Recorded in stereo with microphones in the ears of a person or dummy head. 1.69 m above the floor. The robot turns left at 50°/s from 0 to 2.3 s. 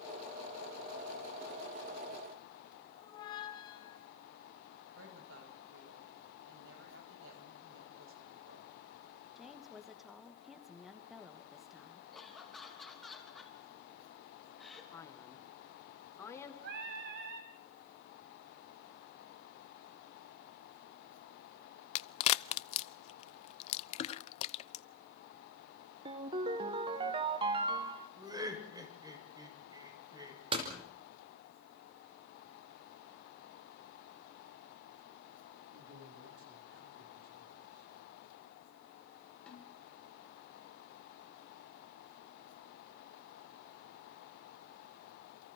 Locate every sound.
3.0 s a squeak: 20° left (ahead or behind), 1.9 m
5.0 s a woman speaking: 70° right (ahead or behind), 8 m
9.3 s a woman speaking: 5° right (ahead or behind), 2 m
12.1 s laughter: 5° left (ahead or behind), 2.5 m
14.9 s a man speaking: 15° left (ahead or behind), 1.9 m
16.6 s singing: 60° right (ahead or behind), 2.5 m
21.9 s a crack: 40° left (ahead or behind), 0.7 m
26.1 s a ringtone: 25° right (ahead or behind), 0.9 m
28.2 s laughter: 20° right (ahead or behind), 7.5 m
30.5 s a door slam: 30° right (ahead or behind), 5 m
35.7 s a man speaking: 75° right (ahead or behind), 5 m
39.5 s a snare drum: 10° left (ahead or behind), 7.5 m